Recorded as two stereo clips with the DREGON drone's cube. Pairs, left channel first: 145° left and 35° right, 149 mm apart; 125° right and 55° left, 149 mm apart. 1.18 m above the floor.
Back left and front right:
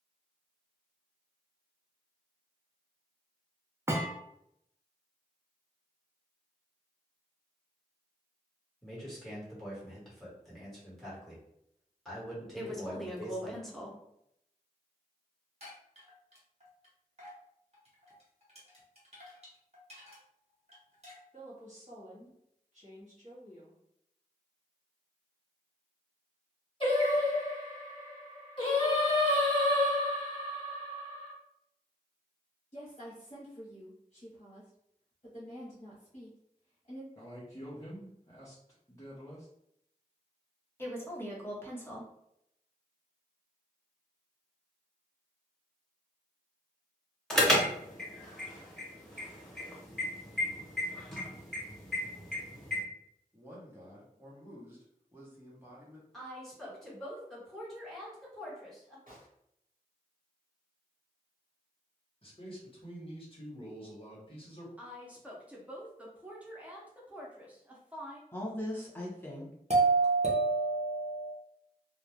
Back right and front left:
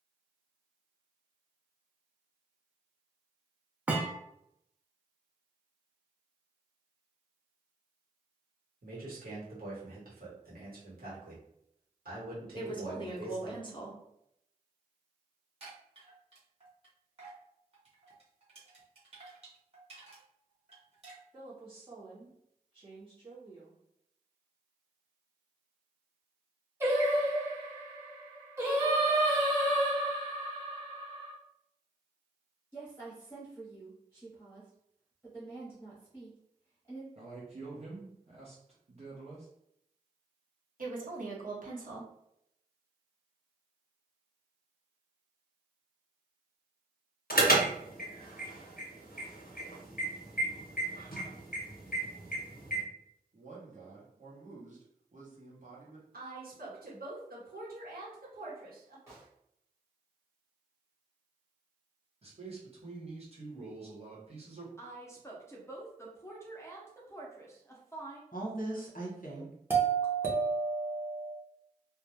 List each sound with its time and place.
3.9 s a thud: straight ahead, 0.5 m
8.8 s a man speaking: 55° left, 1.2 m
12.6 s a woman speaking: 125° right, 0.6 m
15.6 s a chime: 10° left, 1.2 m
21.3 s a woman speaking: straight ahead, 1.2 m
26.8 s singing: 120° left, 1.0 m
32.7 s a woman speaking: 165° left, 0.9 m
37.1 s a man speaking: 85° left, 0.6 m
40.8 s a woman speaking: 70° left, 0.8 m
47.3 s an alarm: 130° right, 0.7 m
53.3 s a man speaking: 40° left, 0.9 m
56.1 s a woman speaking: 55° left, 1.1 m
59.1 s a gunshot: 15° right, 1.0 m
62.2 s a man speaking: 100° left, 1.0 m
64.8 s a woman speaking: 95° right, 0.5 m
68.3 s a woman speaking: 140° right, 0.7 m
69.7 s a doorbell: 15° right, 0.6 m